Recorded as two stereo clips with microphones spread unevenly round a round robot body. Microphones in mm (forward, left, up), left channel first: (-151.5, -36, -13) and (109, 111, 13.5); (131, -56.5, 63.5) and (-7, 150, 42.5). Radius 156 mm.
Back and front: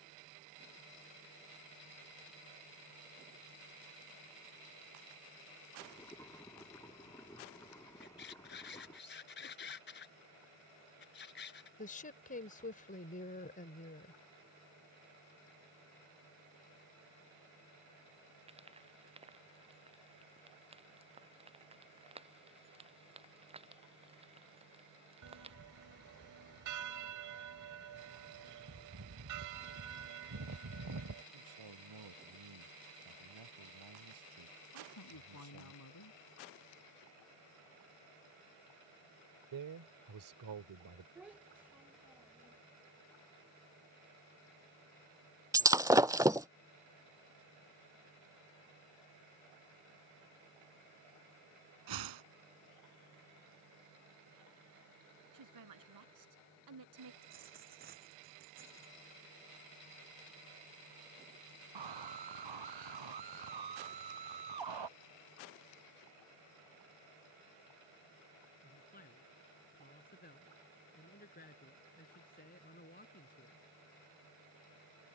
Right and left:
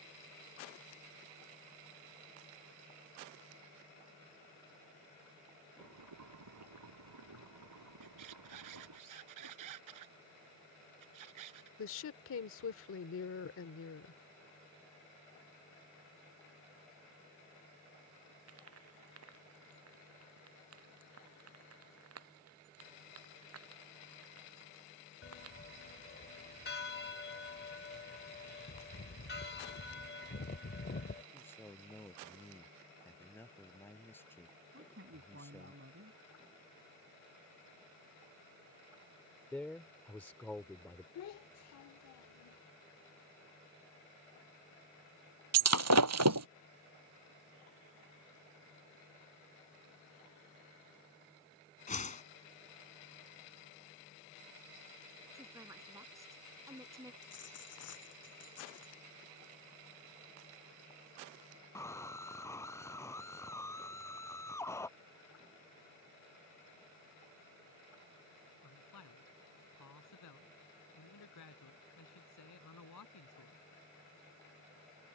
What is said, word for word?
The ship came swiftly nearer and nearer. You shall know that me have enough of my mischief. Why can't you and find shall... my mother? There I was scalded by the... She's very much vexed and meant to make... I'm a pilot, Paul Savelli, an undergraduate, I should say, on a walking tour.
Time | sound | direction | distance
5.8 | boiling | 130° left | ?
8.0 | a squeak | 155° left | ?
11.8 | a woman speaking | 90° right | ?
18.5 | frying | 100° left | ?
25.2 | a bell | 5° right | ?
31.3 | a man speaking | 25° left | ?
34.7 | a man speaking | 175° left | ?
39.5 | a man speaking | 30° left | ?
41.1 | a child speaking | 60° right | ?
45.5 | breaking glass | 105° left | ?
51.9 | a whoosh | 5° left | ?
55.3 | a woman speaking | 45° left | ?
57.2 | a dropped coin | 35° right | ?
61.8 | a scream | 25° left | ?
68.6 | a man speaking | 85° right | ?